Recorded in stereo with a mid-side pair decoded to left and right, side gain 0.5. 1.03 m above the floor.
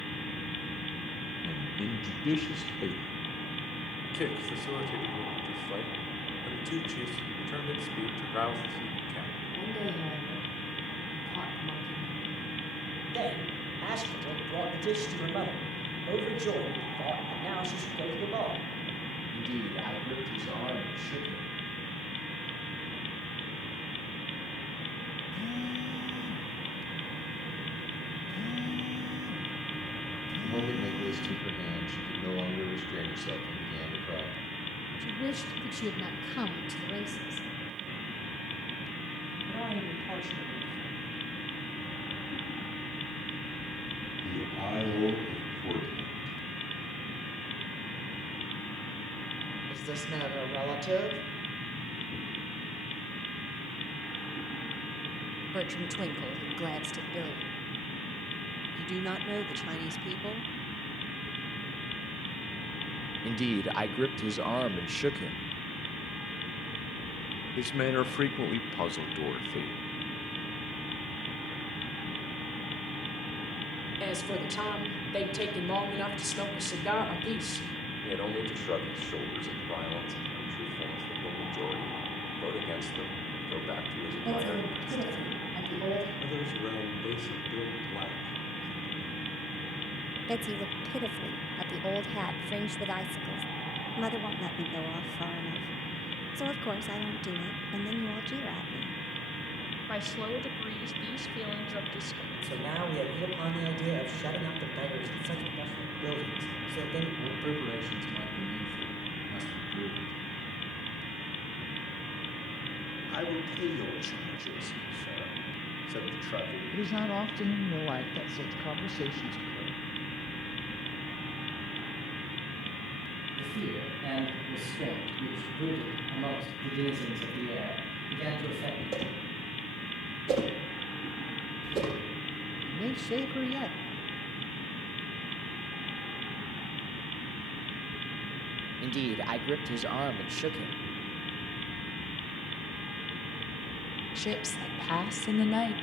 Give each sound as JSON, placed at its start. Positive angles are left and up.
{"t": 1.4, "sound": "a man speaking", "azimuth_deg": 25, "distance_m": 1.1}
{"t": 4.0, "sound": "a man speaking", "azimuth_deg": 30, "distance_m": 4.0}
{"t": 9.5, "sound": "a woman speaking", "azimuth_deg": 15, "distance_m": 3.0}
{"t": 13.1, "sound": "a man speaking", "azimuth_deg": -60, "distance_m": 5.5}
{"t": 19.3, "sound": "a man speaking", "azimuth_deg": -30, "distance_m": 8.0}
{"t": 25.3, "sound": "a phone buzzing", "azimuth_deg": 45, "distance_m": 1.6}
{"t": 30.4, "sound": "a man speaking", "azimuth_deg": 10, "distance_m": 5.0}
{"t": 35.0, "sound": "a woman speaking", "azimuth_deg": 20, "distance_m": 1.4}
{"t": 39.5, "sound": "a woman speaking", "azimuth_deg": -15, "distance_m": 7.5}
{"t": 44.2, "sound": "a man speaking", "azimuth_deg": 0, "distance_m": 8.5}
{"t": 49.7, "sound": "a woman speaking", "azimuth_deg": -40, "distance_m": 4.5}
{"t": 55.5, "sound": "a woman speaking", "azimuth_deg": -25, "distance_m": 1.3}
{"t": 58.8, "sound": "a woman speaking", "azimuth_deg": -35, "distance_m": 0.7}
{"t": 63.2, "sound": "a man speaking", "azimuth_deg": -15, "distance_m": 0.6}
{"t": 67.6, "sound": "a man speaking", "azimuth_deg": 65, "distance_m": 0.6}
{"t": 74.0, "sound": "a woman speaking", "azimuth_deg": 0, "distance_m": 4.0}
{"t": 78.0, "sound": "a man speaking", "azimuth_deg": 35, "distance_m": 4.0}
{"t": 84.2, "sound": "a woman speaking", "azimuth_deg": -60, "distance_m": 8.0}
{"t": 86.2, "sound": "a man speaking", "azimuth_deg": 55, "distance_m": 2.5}
{"t": 90.3, "sound": "a woman speaking", "azimuth_deg": 0, "distance_m": 0.6}
{"t": 94.0, "sound": "a woman speaking", "azimuth_deg": 15, "distance_m": 0.8}
{"t": 99.9, "sound": "a woman speaking", "azimuth_deg": 10, "distance_m": 1.3}
{"t": 102.3, "sound": "a man speaking", "azimuth_deg": -60, "distance_m": 4.5}
{"t": 107.2, "sound": "a man speaking", "azimuth_deg": -45, "distance_m": 7.5}
{"t": 113.1, "sound": "a man speaking", "azimuth_deg": 65, "distance_m": 2.0}
{"t": 116.7, "sound": "a woman speaking", "azimuth_deg": 35, "distance_m": 0.7}
{"t": 123.3, "sound": "a man speaking", "azimuth_deg": -50, "distance_m": 7.5}
{"t": 128.9, "sound": "a whoosh", "azimuth_deg": -60, "distance_m": 4.5}
{"t": 132.6, "sound": "a man speaking", "azimuth_deg": 0, "distance_m": 1.0}
{"t": 138.8, "sound": "a man speaking", "azimuth_deg": -65, "distance_m": 0.6}
{"t": 144.2, "sound": "a woman speaking", "azimuth_deg": 40, "distance_m": 1.2}